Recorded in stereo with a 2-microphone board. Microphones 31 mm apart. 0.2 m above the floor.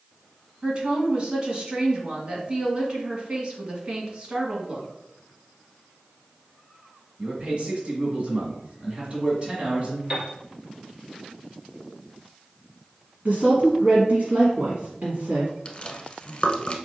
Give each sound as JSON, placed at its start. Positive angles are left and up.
{"t": 0.6, "sound": "a woman speaking", "side_deg": -30, "distance_m": 1.7}
{"t": 7.2, "sound": "a man speaking", "side_deg": -35, "distance_m": 1.6}
{"t": 10.1, "sound": "a piano", "side_deg": -25, "distance_m": 2.5}
{"t": 13.2, "sound": "a woman speaking", "side_deg": -45, "distance_m": 1.4}
{"t": 15.7, "sound": "chewing", "side_deg": 35, "distance_m": 0.8}